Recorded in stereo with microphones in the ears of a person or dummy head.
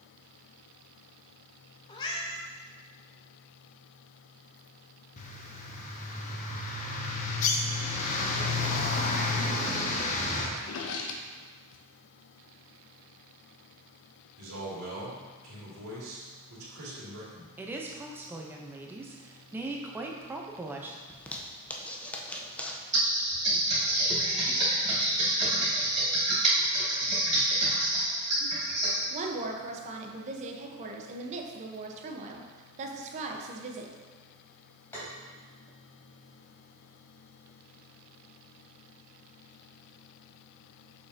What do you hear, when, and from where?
1.9 s a cat meowing: 25° left (ahead or behind), 0.8 m
5.2 s a bird: 40° left (ahead or behind), 0.7 m
10.6 s a drawer: 70° left (ahead or behind), 0.5 m
14.4 s a man speaking: 80° right, 2.5 m
17.6 s a woman speaking: 10° right (ahead or behind), 0.7 m
21.1 s a zipper: 5° left (ahead or behind), 0.7 m
22.9 s typing on a keyboard: 35° right (ahead or behind), 2.5 m
29.1 s a woman speaking: 40° right (ahead or behind), 0.9 m
34.9 s tapping: 15° left (ahead or behind), 2.5 m